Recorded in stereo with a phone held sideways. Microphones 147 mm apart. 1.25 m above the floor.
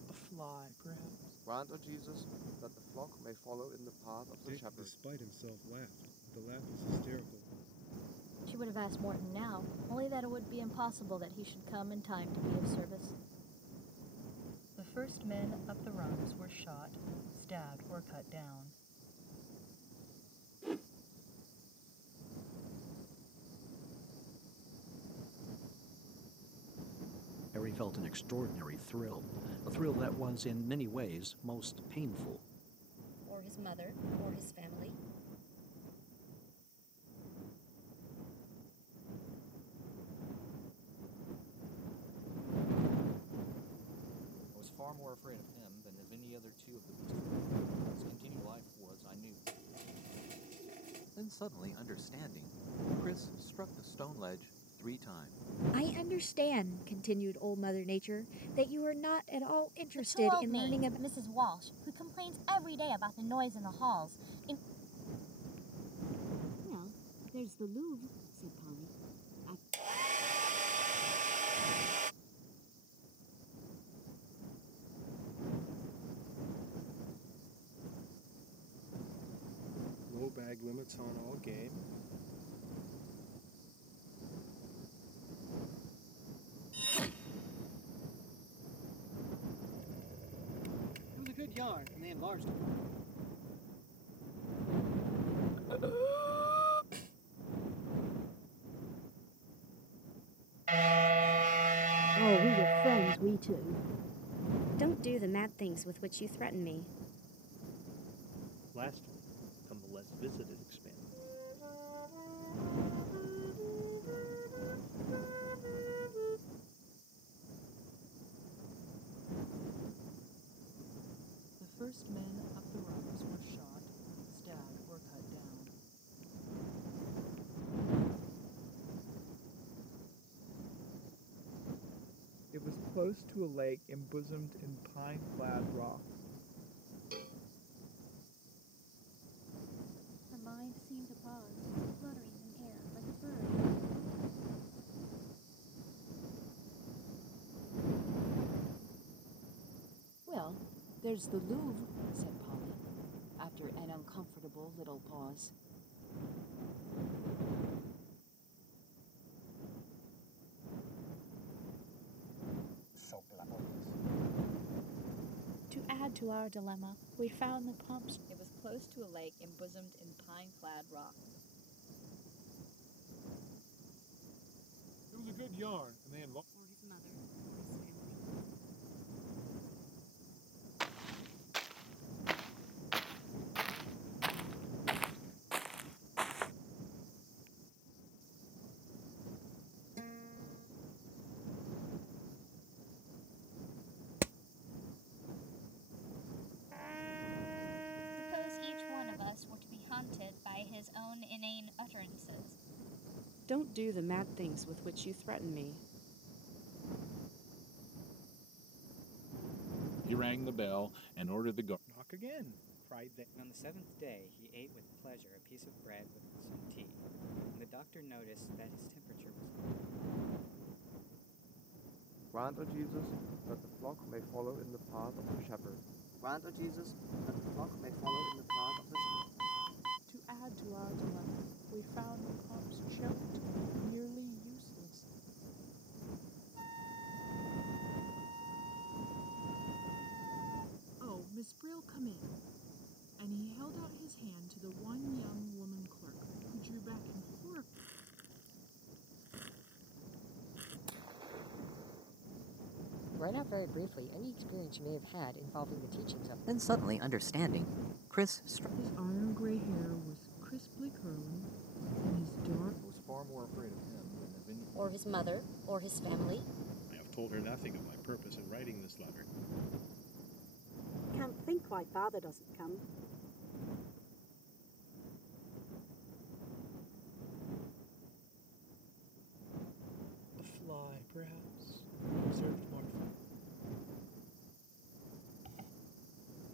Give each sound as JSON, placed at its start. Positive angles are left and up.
{"t": 0.1, "sound": "a woman speaking", "side_deg": 0}
{"t": 1.5, "sound": "a man speaking", "side_deg": -30}
{"t": 4.5, "sound": "a man speaking", "side_deg": -65}
{"t": 8.5, "sound": "a woman speaking", "side_deg": -30}
{"t": 14.8, "sound": "a woman speaking", "side_deg": -10}
{"t": 20.6, "sound": "a whoosh", "side_deg": 0}
{"t": 27.5, "sound": "a man speaking", "side_deg": 5}
{"t": 33.3, "sound": "a woman speaking", "side_deg": -65}
{"t": 44.5, "sound": "a man speaking", "side_deg": -40}
{"t": 49.5, "sound": "keys jangling", "side_deg": -65}
{"t": 51.2, "sound": "a man speaking", "side_deg": 25}
{"t": 55.7, "sound": "a woman speaking", "side_deg": 75}
{"t": 60.0, "sound": "a woman speaking", "side_deg": -30}
{"t": 66.6, "sound": "a woman speaking", "side_deg": -45}
{"t": 69.7, "sound": "a hair dryer", "side_deg": -60}
{"t": 80.1, "sound": "a man speaking", "side_deg": -75}
{"t": 86.7, "sound": "a thud", "side_deg": 10}
{"t": 89.7, "sound": "a bell", "side_deg": -85}
{"t": 91.2, "sound": "a man speaking", "side_deg": -65}
{"t": 95.6, "sound": "breathing", "side_deg": 30}
{"t": 96.9, "sound": "a snare drum", "side_deg": -85}
{"t": 100.7, "sound": "a car horn", "side_deg": -70}
{"t": 102.2, "sound": "a woman speaking", "side_deg": 10}
{"t": 104.8, "sound": "a woman speaking", "side_deg": 65}
{"t": 108.7, "sound": "a man speaking", "side_deg": -50}
{"t": 111.1, "sound": "a flute", "side_deg": -35}
{"t": 121.6, "sound": "a woman speaking", "side_deg": -30}
{"t": 132.5, "sound": "a woman speaking", "side_deg": -90}
{"t": 137.1, "sound": "a cowbell", "side_deg": -90}
{"t": 140.3, "sound": "a woman speaking", "side_deg": 0}
{"t": 150.3, "sound": "a woman speaking", "side_deg": -35}
{"t": 163.0, "sound": "a man speaking", "side_deg": 25}
{"t": 165.7, "sound": "a woman speaking", "side_deg": -60}
{"t": 168.3, "sound": "a woman speaking", "side_deg": -45}
{"t": 175.1, "sound": "a man speaking", "side_deg": -55}
{"t": 176.5, "sound": "a woman speaking", "side_deg": -75}
{"t": 180.8, "sound": "footsteps", "side_deg": 0}
{"t": 190.0, "sound": "a guitar", "side_deg": -60}
{"t": 194.2, "sound": "hammering", "side_deg": -15}
{"t": 196.7, "sound": "a trumpet", "side_deg": -10}
{"t": 198.2, "sound": "a woman speaking", "side_deg": -45}
{"t": 203.5, "sound": "a woman speaking", "side_deg": -50}
{"t": 210.0, "sound": "a man speaking", "side_deg": 45}
{"t": 211.9, "sound": "a man speaking", "side_deg": -65}
{"t": 213.3, "sound": "a man speaking", "side_deg": 60}
{"t": 222.3, "sound": "a man speaking", "side_deg": -15}
{"t": 226.2, "sound": "a man speaking", "side_deg": -25}
{"t": 228.1, "sound": "an alarm clock", "side_deg": -5}
{"t": 230.1, "sound": "a woman speaking", "side_deg": -25}
{"t": 236.6, "sound": "a flute", "side_deg": -40}
{"t": 241.0, "sound": "a woman speaking", "side_deg": -30}
{"t": 247.7, "sound": "crumpling", "side_deg": -15}
{"t": 250.9, "sound": "a gunshot", "side_deg": -35}
{"t": 253.2, "sound": "a man speaking", "side_deg": 30}
{"t": 256.5, "sound": "a man speaking", "side_deg": -20}
{"t": 258.8, "sound": "a woman speaking", "side_deg": 5}
{"t": 262.8, "sound": "a man speaking", "side_deg": -30}
{"t": 264.8, "sound": "a woman speaking", "side_deg": -35}
{"t": 266.9, "sound": "a man speaking", "side_deg": 80}
{"t": 271.1, "sound": "a woman speaking", "side_deg": 15}
{"t": 280.4, "sound": "a woman speaking", "side_deg": -70}
{"t": 285.4, "sound": "a zipper", "side_deg": -55}